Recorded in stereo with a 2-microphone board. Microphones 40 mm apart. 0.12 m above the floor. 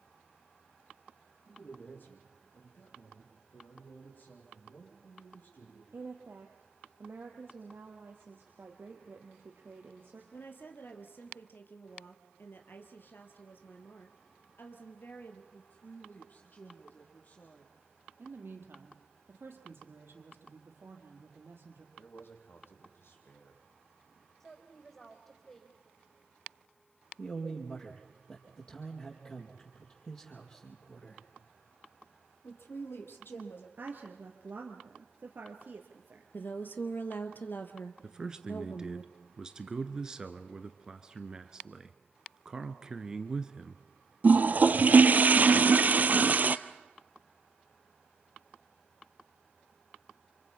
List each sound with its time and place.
1.5 s a man speaking: 55° left (ahead or behind), 7 m; by 5.8 s 50° left (ahead or behind), 9 m
5.9 s a woman speaking: 60° right (ahead or behind), 3 m
10.3 s a woman speaking: 60° left (ahead or behind), 2.5 m
15.5 s a woman speaking: 40° left (ahead or behind), 3.5 m
18.2 s a woman speaking: 70° right (ahead or behind), 4 m
22.0 s a man speaking: 75° left (ahead or behind), 6 m
24.4 s a woman speaking: 10° left (ahead or behind), 4.5 m
27.2 s a man speaking: 25° left (ahead or behind), 4.5 m
32.4 s a woman speaking: 70° left (ahead or behind), 5 m
33.8 s a woman speaking: 55° right (ahead or behind), 2.5 m
36.3 s a woman speaking: 50° left (ahead or behind), 2 m
38.0 s a man speaking: 20° right (ahead or behind), 1.5 m
44.2 s a toilet flushing: 45° right (ahead or behind), 0.8 m